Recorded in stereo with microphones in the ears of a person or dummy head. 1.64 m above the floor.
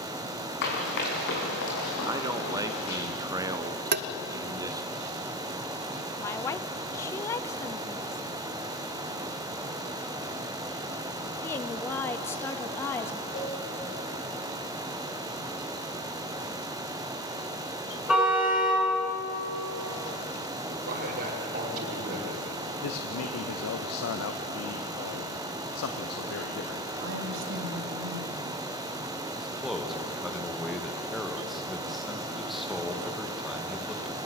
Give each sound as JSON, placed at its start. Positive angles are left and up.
{"t": 0.6, "sound": "running footsteps", "side_deg": 60, "distance_m": 6.0}
{"t": 2.1, "sound": "a man speaking", "side_deg": -15, "distance_m": 1.4}
{"t": 3.9, "sound": "tapping", "side_deg": -50, "distance_m": 0.8}
{"t": 6.2, "sound": "a woman speaking", "side_deg": 20, "distance_m": 1.1}
{"t": 11.4, "sound": "a woman speaking", "side_deg": 15, "distance_m": 2.0}
{"t": 13.3, "sound": "a cowbell", "side_deg": 40, "distance_m": 9.0}
{"t": 18.1, "sound": "a car horn", "side_deg": -5, "distance_m": 9.5}
{"t": 20.7, "sound": "a man speaking", "side_deg": -45, "distance_m": 4.5}
{"t": 22.8, "sound": "a man speaking", "side_deg": 75, "distance_m": 1.4}
{"t": 27.0, "sound": "a woman speaking", "side_deg": -65, "distance_m": 3.5}
{"t": 29.4, "sound": "a man speaking", "side_deg": 0, "distance_m": 1.8}